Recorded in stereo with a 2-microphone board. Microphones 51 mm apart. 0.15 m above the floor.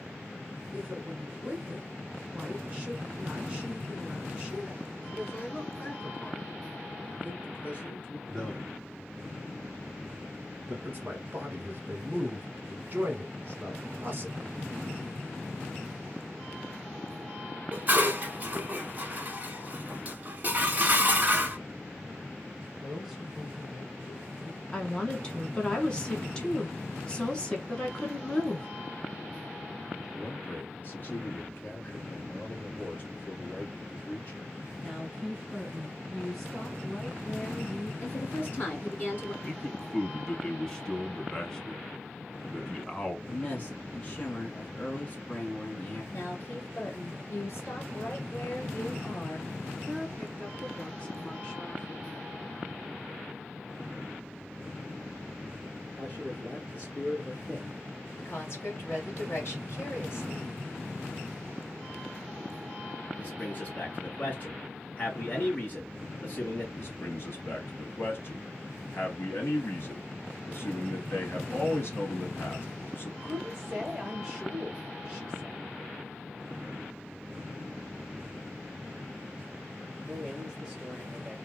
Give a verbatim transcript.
If it wouldn't blinker, why should not she be around the shed? If I look back upon it, think the president would know. But since my body has been moved, enjoying it is not possible. I wanted to, but I was sick too. So sick that I couldn't move. One brain succeeded in capturing and mounting a horse before the right could reach him. Now, Keith Burton, you stopped right where you... And for the first time, he began to... He concluded that they were still in the basket. That the owl... The mist and shimmer of early spring were in the air. Now, Keith Burton, you stopped right where you are. Kara picked up the books among sharply. I should have liked the spirit of a thing. The conscript read the direction curiously. This brings us back to the question. Have we any reason, assuming that... This brings us back to the question. Have we any reason, assuming that they have always held in the past, to support... Couldn't say, I'm sure, she said. Who ends the story?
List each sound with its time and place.
0.7 s a woman speaking: 20° right (ahead or behind), 1.6 m
5.0 s a man speaking: 35° left (ahead or behind), 1.6 m
8.3 s a man speaking: 5° left (ahead or behind), 1.6 m
10.8 s a man speaking: 30° right (ahead or behind), 1.2 m
17.7 s dishes clattering: 35° right (ahead or behind), 0.9 m
22.8 s a man speaking: centre (ahead or behind), 1.2 m
24.7 s a woman speaking: 20° left (ahead or behind), 1.1 m
30.1 s a man speaking: 40° left (ahead or behind), 1.5 m
34.8 s a woman speaking: 10° left (ahead or behind), 1.4 m
38.0 s a woman speaking: 35° left (ahead or behind), 2 m
39.4 s a man speaking: 10° left (ahead or behind), 1.2 m
43.3 s a man speaking: 30° left (ahead or behind), 1.2 m
46.1 s a woman speaking: 40° left (ahead or behind), 1.6 m
49.8 s a woman speaking: 20° left (ahead or behind), 1.6 m
56.0 s a man speaking: 35° left (ahead or behind), 2.0 m
58.2 s a woman speaking: 50° left (ahead or behind), 2 m
63.2 s a man speaking: 40° left (ahead or behind), 2 m
66.8 s a man speaking: 50° left (ahead or behind), 1.7 m
73.2 s a woman speaking: 10° right (ahead or behind), 1.4 m
80.1 s a man speaking: 10° right (ahead or behind), 1.2 m